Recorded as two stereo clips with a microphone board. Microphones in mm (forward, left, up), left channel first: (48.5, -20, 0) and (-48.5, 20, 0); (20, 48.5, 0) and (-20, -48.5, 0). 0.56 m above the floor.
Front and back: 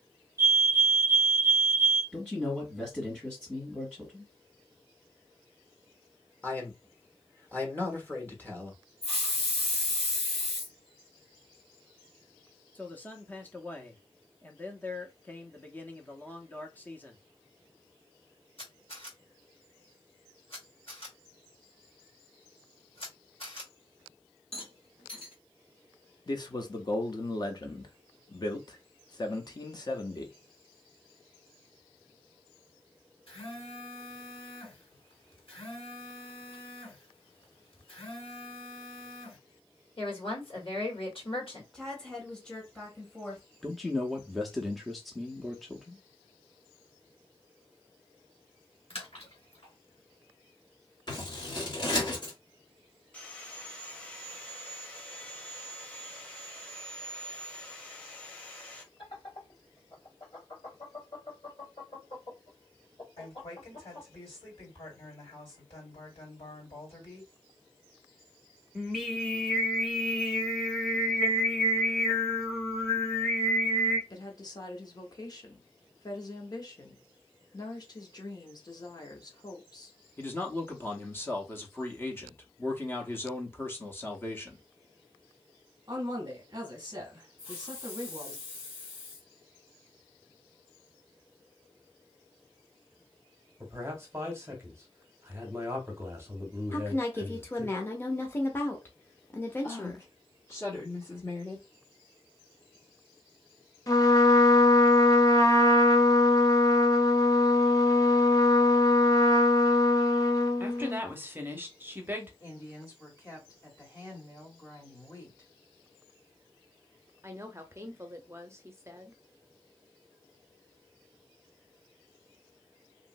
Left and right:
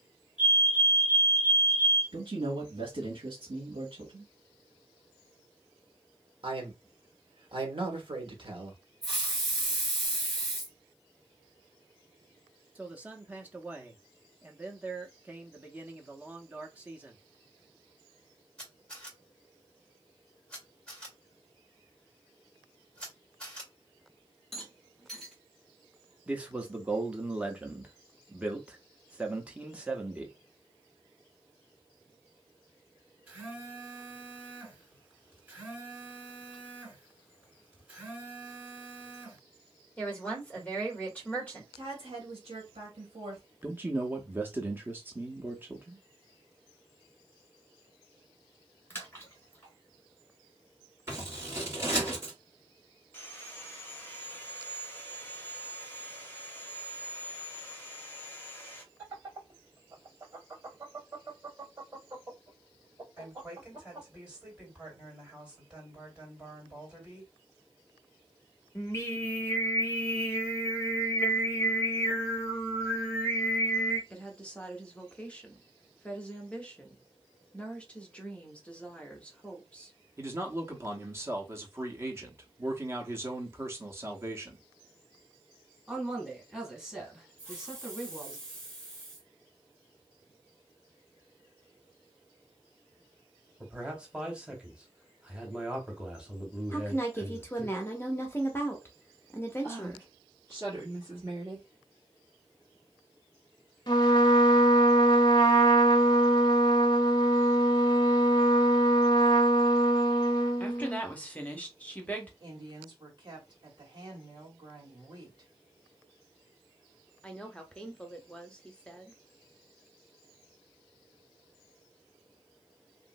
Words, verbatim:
Don't you know what vested interests mean, Lord Chiltern? I am... I am not afraid to tell. So the sun passed away, and then there came the beginning of the long, dark season. This was the Golden Legend, built seventeen seventy. There was once a very rich merchant. Dad's head was jerked back and forth. Don't you know what vested interests mean, Lord Chiltern? I'm quite content to be a sleeping partner in the house of Dunbar, Dunbar, and Balderby. It had decided his vocation, fed his ambition, nourished his dreams, desires, hopes. He does not look upon himself as a free agent, working out his own personal salvation. On Monday, as I said, we set the wigwam. For perhaps five seconds, I had my opera glass on the blue How head. How can I give you to a man I know nothing about? An adventurer. Uh, shuddered Missus Meredith. After that was finished, she begged. Indians were kept at the hand mill grinding wheat. I know how painful it was, he said.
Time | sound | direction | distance
0.4 | a fire alarm | 45° right | 1.9 m
2.1 | a man speaking | 105° right | 1.6 m
6.4 | a man speaking | 90° right | 1.2 m
9.0 | a hiss | 25° right | 2 m
12.8 | a man speaking | 65° right | 0.7 m
18.6 | a camera shutter | 15° right | 2 m
24.5 | a rattle | 20° right | 2 m
26.3 | a man speaking | 40° right | 0.8 m
33.3 | a phone buzzing | 40° right | 2.5 m
40.0 | a woman speaking | 10° right | 1.9 m
41.7 | a woman speaking | 105° right | 1.9 m
43.6 | a man speaking | 110° right | 0.6 m
48.9 | a splash | 5° right | 1.9 m
51.1 | scissors | 55° right | 1.9 m
53.1 | sawing | 35° left | 1.0 m
59.0 | laughter | 45° right | 2.5 m
63.2 | a woman speaking | 35° right | 2.5 m
68.8 | singing | 65° left | 1.2 m
74.1 | a woman speaking | 5° right | 0.9 m
80.2 | a man speaking | 70° right | 0.8 m
85.9 | a man speaking | 155° left | 1.1 m
87.4 | a hiss | 50° right | 1.5 m
93.6 | a man speaking | 175° left | 1.0 m
96.7 | a woman speaking | 25° left | 0.7 m
99.6 | a woman speaking | 60° right | 1.4 m
103.9 | a trumpet | 25° left | 0.7 m
110.6 | a woman speaking | 120° left | 0.8 m
112.4 | a woman speaking | 70° right | 1.6 m
117.2 | a woman speaking | 135° left | 0.7 m